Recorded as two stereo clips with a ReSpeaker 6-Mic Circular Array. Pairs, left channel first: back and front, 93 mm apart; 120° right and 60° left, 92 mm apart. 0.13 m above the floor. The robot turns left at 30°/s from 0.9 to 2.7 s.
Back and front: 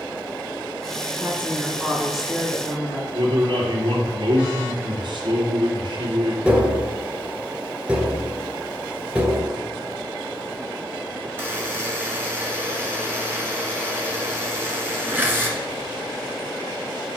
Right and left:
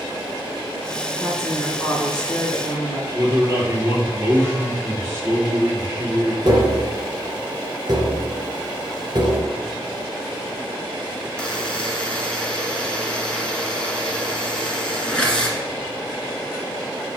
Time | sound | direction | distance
1.2 | a woman speaking | 45° right | 1.8 m
3.1 | a man speaking | straight ahead | 2.5 m
6.5 | tapping | 75° left | 1.6 m
11.4 | a buzzer | 50° right | 1.7 m